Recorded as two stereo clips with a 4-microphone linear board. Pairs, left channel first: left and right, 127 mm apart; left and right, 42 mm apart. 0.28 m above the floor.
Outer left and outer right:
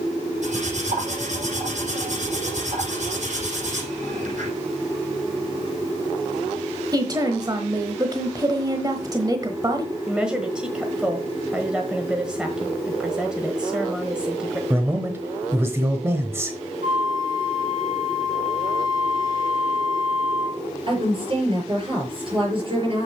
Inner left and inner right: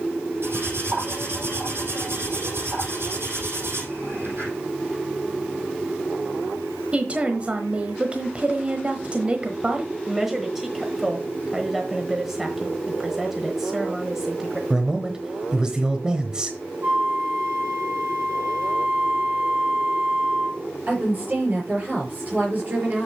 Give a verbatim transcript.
He turns on me, looking pity enough to make a bite. He measured a teacupful, tied it up in a bit of sacking, and presented it ceremoniously to Grip. For a moment, it was the old man's. I'd been staying at their house till I was driven out.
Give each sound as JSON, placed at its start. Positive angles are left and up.
{"t": 0.4, "sound": "cutlery clinking", "side_deg": -70, "distance_m": 6.0}
{"t": 6.9, "sound": "a woman speaking", "side_deg": -30, "distance_m": 1.2}
{"t": 10.1, "sound": "a woman speaking", "side_deg": -5, "distance_m": 1.4}
{"t": 14.7, "sound": "a man speaking", "side_deg": -20, "distance_m": 1.0}
{"t": 16.8, "sound": "a flute", "side_deg": -65, "distance_m": 3.0}
{"t": 20.9, "sound": "a woman speaking", "side_deg": -45, "distance_m": 5.5}